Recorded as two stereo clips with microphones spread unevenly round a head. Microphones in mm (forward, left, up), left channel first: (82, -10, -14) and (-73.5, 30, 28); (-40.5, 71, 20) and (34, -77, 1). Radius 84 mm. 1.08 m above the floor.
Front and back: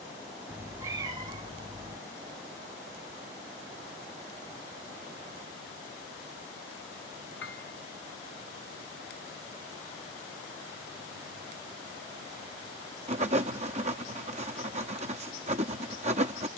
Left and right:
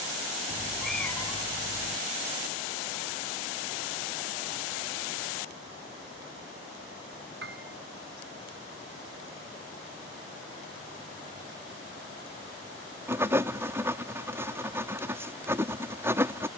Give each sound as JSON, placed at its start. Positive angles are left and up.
{"t": 0.5, "sound": "a cat meowing", "azimuth_deg": -145}
{"t": 7.4, "sound": "a piano", "azimuth_deg": -35}
{"t": 13.1, "sound": "writing", "azimuth_deg": -140}